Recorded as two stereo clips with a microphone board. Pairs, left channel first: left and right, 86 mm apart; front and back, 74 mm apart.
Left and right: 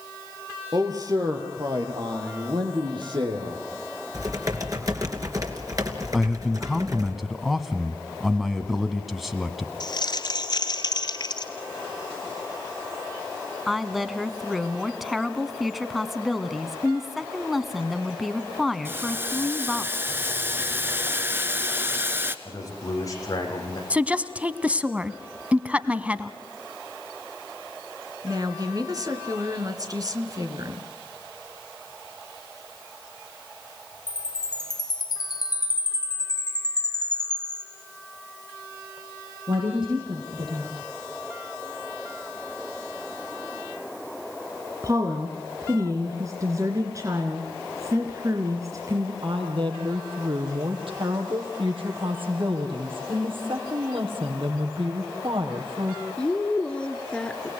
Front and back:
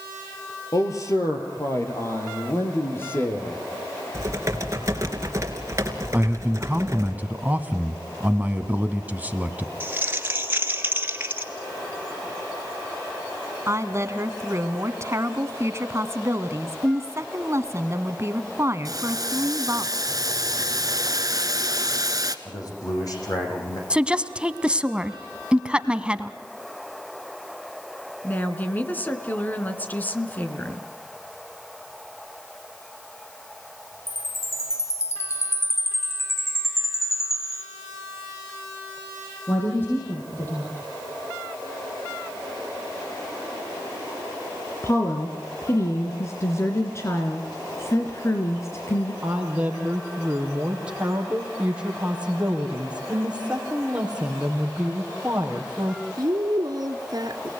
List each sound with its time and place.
0.7 s a man speaking: 40° right, 4 m; by 3.6 s 65° right, 5 m
4.1 s typing on a keyboard: 135° right, 3 m
6.1 s a man speaking: 175° right, 1.4 m
9.8 s crumpling: 120° left, 2 m
13.7 s a woman speaking: 175° right, 1.4 m
18.9 s boiling: 155° right, 1.2 m
22.4 s a man speaking: 40° left, 7.5 m
23.9 s a woman speaking: 135° right, 1.0 m
28.2 s a woman speaking: 60° right, 2.5 m
34.1 s a chime: 50° left, 4 m
39.5 s a woman speaking: 60° right, 7.5 m
44.8 s a woman speaking: 45° right, 2.5 m
49.2 s a woman speaking: 105° right, 6 m
56.2 s a woman speaking: 170° left, 2 m